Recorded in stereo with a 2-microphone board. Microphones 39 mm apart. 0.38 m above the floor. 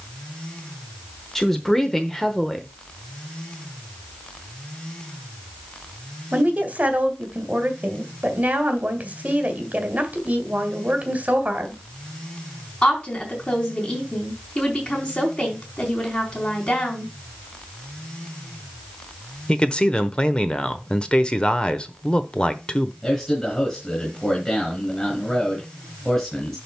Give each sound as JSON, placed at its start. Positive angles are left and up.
{"t": 1.4, "sound": "a woman speaking", "side_deg": 10, "distance_m": 0.8}
{"t": 6.3, "sound": "a woman speaking", "side_deg": -45, "distance_m": 2.0}
{"t": 12.8, "sound": "a woman speaking", "side_deg": 35, "distance_m": 4.0}
{"t": 19.5, "sound": "a man speaking", "side_deg": 30, "distance_m": 0.9}
{"t": 23.0, "sound": "a man speaking", "side_deg": 25, "distance_m": 4.0}